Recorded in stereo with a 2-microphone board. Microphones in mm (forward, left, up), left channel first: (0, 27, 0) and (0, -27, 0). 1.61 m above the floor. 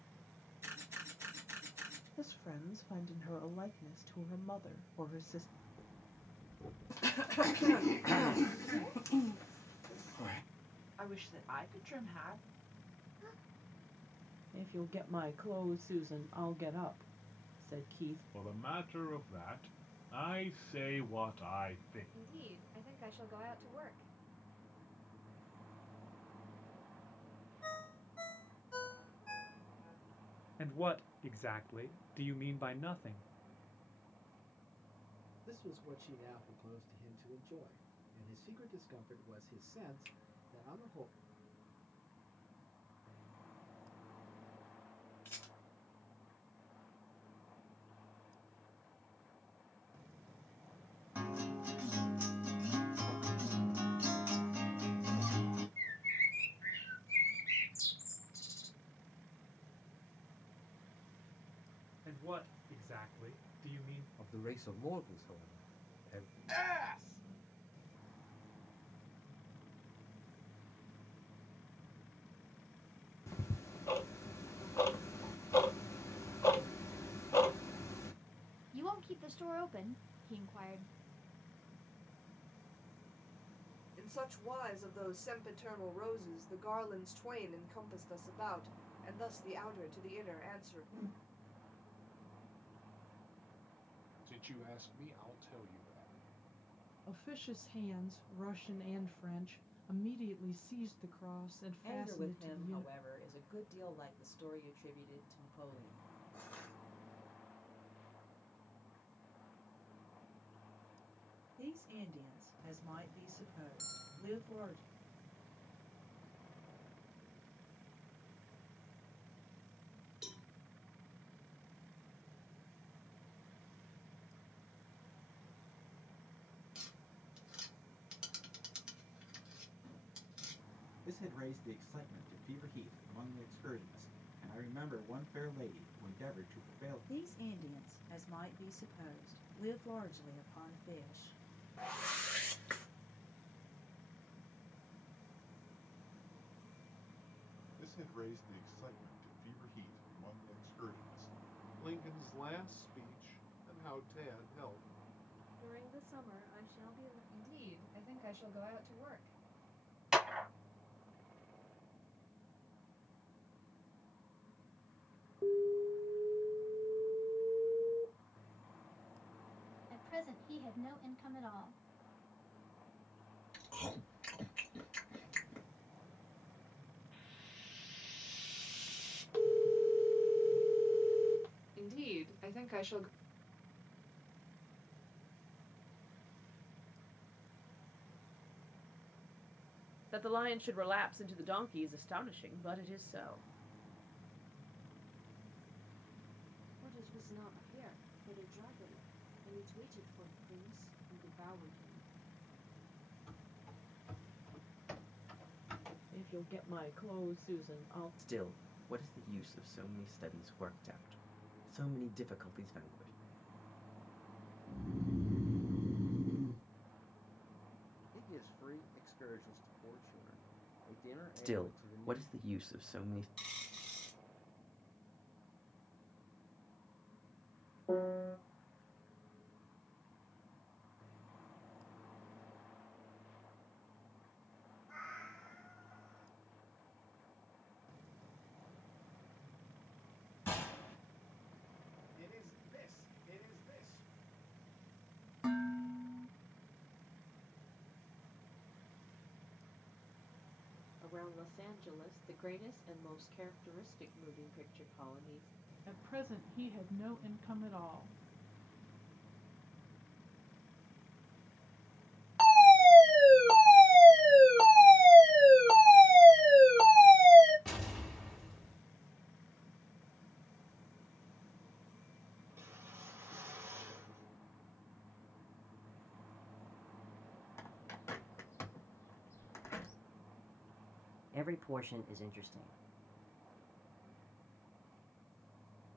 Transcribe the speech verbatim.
His friends find in her a likeness to her mother or her sister. I wish that I could trim hair. If you'll get my clothes, Susan, I'll get up, said Keith. For the matter of that, I say what I think. Indeed, I think I shall go out to work. And what, exactly, do you mean by nothing? This was what she now proposed to him to enjoy, and his secret discomfort was his sense that on the whole... And what, exactly, do you mean? Of the race of mortals, however. Every... Ass! You won't keep the store open? He inquired. In such wise of those sempiternal roses the garlands twain encompassed us about, and thus the outer to the inner answered. Since you ask me, I'll tell you that. Officious hands, Russian and French, immediately seized the cross and fastened Anger with it to him, the however, is a good deal like the story attributed to Napoleon. These Indians, as might be supposed, live largely. This had raised the excitement to fever heat among the excursionists, and I remember one fair lady who endeavored to prevail. These Indians, as might be supposed, live largely upon fish. This had raised the excitement to fever heat among the excursionists. Lincoln's last speech and how Tad helped. During the summer, I shall be... Indeed, I think I shall go out to work. At present, he had no income at all. Indeed, I think I shall go... That the lion should relapse into the donkey is astonishing, but it is so. But it was not a hare, but a dragon, and it waited for the prince and devoured him. If you'll get my clothes, Susan, I'll... Still, what is the use of so many studies worked out, so many difficulties vanquished? It gives free excursions to poor children, a dinner Still, to the what is the use of so many... It is this, it is this. Around Los Angeles, the greatest and most characteristic moving picture colonies. At present, he had no income at all. Every portion is interesting.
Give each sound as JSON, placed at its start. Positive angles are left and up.
{"t": 0.6, "sound": "a camera shutter", "side_deg": -50, "distance_m": 1.1}
{"t": 2.2, "sound": "a woman speaking", "side_deg": 65, "distance_m": 0.6}
{"t": 5.6, "sound": "breathing", "side_deg": 35, "distance_m": 1.4}
{"t": 6.9, "sound": "throat clearing", "side_deg": 70, "distance_m": 0.7}
{"t": 11.0, "sound": "a woman speaking", "side_deg": -10, "distance_m": 1.2}
{"t": 13.2, "sound": "a gasp", "side_deg": -15, "distance_m": 1.1}
{"t": 14.5, "sound": "a woman speaking", "side_deg": -55, "distance_m": 0.7}
{"t": 18.3, "sound": "a man speaking", "side_deg": 25, "distance_m": 0.7}
{"t": 22.1, "sound": "a woman speaking", "side_deg": -35, "distance_m": 0.9}
{"t": 27.6, "sound": "a ringtone", "side_deg": 20, "distance_m": 0.6}
{"t": 30.6, "sound": "a man speaking", "side_deg": 40, "distance_m": 0.5}
{"t": 35.5, "sound": "a man speaking", "side_deg": -65, "distance_m": 0.7}
{"t": 40.0, "sound": "a finger snap", "side_deg": -15, "distance_m": 0.8}
{"t": 45.2, "sound": "a rattle", "side_deg": 45, "distance_m": 1.3}
{"t": 51.1, "sound": "a guitar", "side_deg": -35, "distance_m": 1.6}
{"t": 55.8, "sound": "a bird", "side_deg": 70, "distance_m": 0.9}
{"t": 62.0, "sound": "a man speaking", "side_deg": -75, "distance_m": 1.0}
{"t": 64.2, "sound": "a man speaking", "side_deg": 70, "distance_m": 0.6}
{"t": 66.4, "sound": "a shout", "side_deg": -10, "distance_m": 1.0}
{"t": 73.3, "sound": "ticking", "side_deg": 60, "distance_m": 0.5}
{"t": 78.7, "sound": "a woman speaking", "side_deg": -20, "distance_m": 0.7}
{"t": 84.0, "sound": "a woman speaking", "side_deg": 10, "distance_m": 1.2}
{"t": 90.9, "sound": "a whoosh", "side_deg": -60, "distance_m": 0.8}
{"t": 94.3, "sound": "a man speaking", "side_deg": -30, "distance_m": 0.7}
{"t": 97.1, "sound": "a woman speaking", "side_deg": 20, "distance_m": 0.6}
{"t": 101.8, "sound": "a woman speaking", "side_deg": 60, "distance_m": 1.0}
{"t": 106.3, "sound": "crushing", "side_deg": 30, "distance_m": 1.4}
{"t": 111.6, "sound": "a woman speaking", "side_deg": -50, "distance_m": 1.1}
{"t": 113.8, "sound": "a bell", "side_deg": 0, "distance_m": 0.8}
{"t": 120.2, "sound": "a cowbell", "side_deg": -5, "distance_m": 0.6}
{"t": 126.8, "sound": "tapping", "side_deg": -15, "distance_m": 1.1}
{"t": 131.1, "sound": "a man speaking", "side_deg": -65, "distance_m": 1.4}
{"t": 137.1, "sound": "a woman speaking", "side_deg": 70, "distance_m": 0.7}
{"t": 141.8, "sound": "a whoosh", "side_deg": 25, "distance_m": 1.3}
{"t": 147.8, "sound": "a man speaking", "side_deg": 70, "distance_m": 1.3}
{"t": 151.8, "sound": "a man speaking", "side_deg": 30, "distance_m": 0.7}
{"t": 155.6, "sound": "a woman speaking", "side_deg": -45, "distance_m": 0.9}
{"t": 157.3, "sound": "a woman speaking", "side_deg": -75, "distance_m": 1.2}
{"t": 160.1, "sound": "a clap", "side_deg": -10, "distance_m": 1.3}
{"t": 165.4, "sound": "an alarm", "side_deg": -80, "distance_m": 0.7}
{"t": 169.9, "sound": "a woman speaking", "side_deg": 10, "distance_m": 1.5}
{"t": 173.5, "sound": "chewing", "side_deg": 20, "distance_m": 1.7}
{"t": 177.1, "sound": "frying", "side_deg": 0, "distance_m": 1.1}
{"t": 179.3, "sound": "a phone ringing", "side_deg": -45, "distance_m": 0.9}
{"t": 181.8, "sound": "a woman speaking", "side_deg": 0, "distance_m": 1.1}
{"t": 190.1, "sound": "a woman speaking", "side_deg": -30, "distance_m": 0.6}
{"t": 196.8, "sound": "a woman speaking", "side_deg": -75, "distance_m": 0.8}
{"t": 203.3, "sound": "running footsteps", "side_deg": 15, "distance_m": 1.8}
{"t": 206.1, "sound": "a woman speaking", "side_deg": 45, "distance_m": 1.0}
{"t": 208.2, "sound": "a man speaking", "side_deg": 0, "distance_m": 0.7}
{"t": 214.7, "sound": "snoring", "side_deg": -80, "distance_m": 1.3}
{"t": 218.1, "sound": "a man speaking", "side_deg": 65, "distance_m": 0.6}
{"t": 221.4, "sound": "a man speaking", "side_deg": -15, "distance_m": 0.6}
{"t": 223.4, "sound": "a dropped coin", "side_deg": 15, "distance_m": 1.5}
{"t": 227.9, "sound": "a piano", "side_deg": 35, "distance_m": 0.9}
{"t": 234.9, "sound": "a cat meowing", "side_deg": 10, "distance_m": 1.0}
{"t": 240.5, "sound": "a gunshot", "side_deg": 45, "distance_m": 1.9}
{"t": 242.2, "sound": "a man speaking", "side_deg": 65, "distance_m": 1.1}
{"t": 245.4, "sound": "dishes clattering", "side_deg": -10, "distance_m": 1.4}
{"t": 251.0, "sound": "a woman speaking", "side_deg": 5, "distance_m": 0.6}
{"t": 255.9, "sound": "a woman speaking", "side_deg": -40, "distance_m": 0.5}
{"t": 262.4, "sound": "a fire alarm", "side_deg": 20, "distance_m": 1.3}
{"t": 267.6, "sound": "an explosion", "side_deg": 5, "distance_m": 1.3}
{"t": 272.5, "sound": "a whoosh", "side_deg": -45, "distance_m": 0.6}
{"t": 277.6, "sound": "a bird", "side_deg": 60, "distance_m": 0.6}
{"t": 281.3, "sound": "a man speaking", "side_deg": -50, "distance_m": 0.6}